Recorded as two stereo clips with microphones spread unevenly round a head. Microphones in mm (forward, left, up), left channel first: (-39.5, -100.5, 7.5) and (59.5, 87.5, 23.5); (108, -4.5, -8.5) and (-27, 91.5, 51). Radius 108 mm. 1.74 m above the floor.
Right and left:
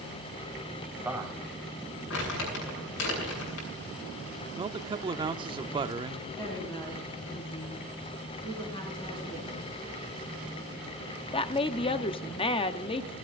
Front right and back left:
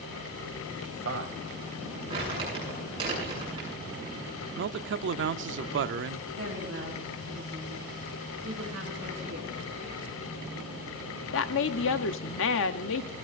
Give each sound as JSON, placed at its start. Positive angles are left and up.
{"t": 0.7, "sound": "a man speaking", "azimuth_deg": 145, "distance_m": 2.5}
{"t": 2.1, "sound": "crumpling", "azimuth_deg": -145, "distance_m": 7.0}
{"t": 4.6, "sound": "a man speaking", "azimuth_deg": 135, "distance_m": 0.6}
{"t": 6.4, "sound": "a woman speaking", "azimuth_deg": 170, "distance_m": 4.5}
{"t": 11.3, "sound": "a woman speaking", "azimuth_deg": -50, "distance_m": 0.6}